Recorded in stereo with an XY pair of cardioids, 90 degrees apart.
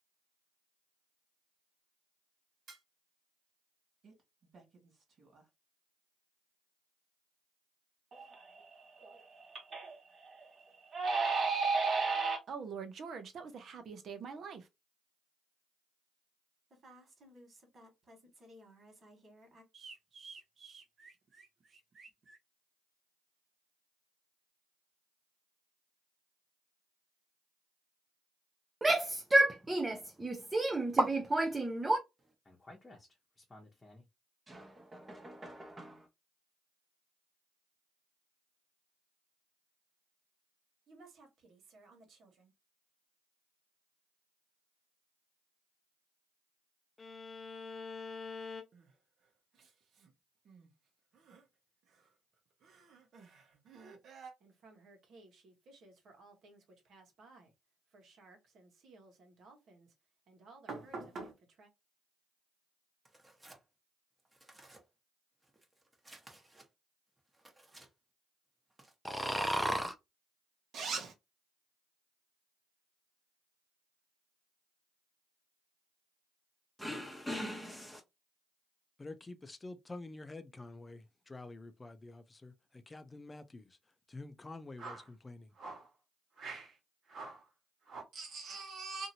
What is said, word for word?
It beckons to us. Oh, Lord George, that was the happiest day of my life. The fast and loose of that pleasant city are, as I hear, act... Mister Penis, you seem to be pointing north. I'm quite dressed, responded Fanny. You must have pity, sir, on the children. And from her cave she fishes for all things which pass by, for sharks and seals and dolphins, and all the herds of Amphitrite. Better keep a still tongue in your head, Conway, dryly replied the officer, a Captain Matthews, to whom Conway was complaining.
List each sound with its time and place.
2.7 s dishes clattering: 60° right, 1.8 m
4.0 s a woman speaking: 55° right, 1.9 m
8.1 s a baby crying: 45° right, 1.7 m
12.5 s a woman speaking: 60° right, 0.8 m
16.7 s a woman speaking: 45° right, 1.7 m
19.7 s a bird: 50° right, 0.9 m
28.8 s a shout: 20° right, 0.5 m
31.0 s a pop: 25° right, 1.0 m
32.5 s a man speaking: 25° left, 0.9 m
34.5 s knocking: 20° right, 0.9 m
40.9 s a woman speaking: 65° right, 1.5 m
47.0 s a violin: 30° left, 0.6 m
48.7 s crying: 65° right, 0.9 m
54.4 s a woman speaking: 65° right, 1.2 m
60.7 s knocking: 60° right, 1.3 m
63.0 s tearing paper: 15° right, 1.1 m
69.0 s snoring: straight ahead, 0.6 m
70.7 s a zipper: 65° right, 0.9 m
76.8 s throat clearing: 10° left, 0.9 m
79.0 s a man speaking: 25° left, 0.5 m
84.8 s a whoosh: 60° right, 1.4 m
88.1 s a baby crying: 65° right, 1.1 m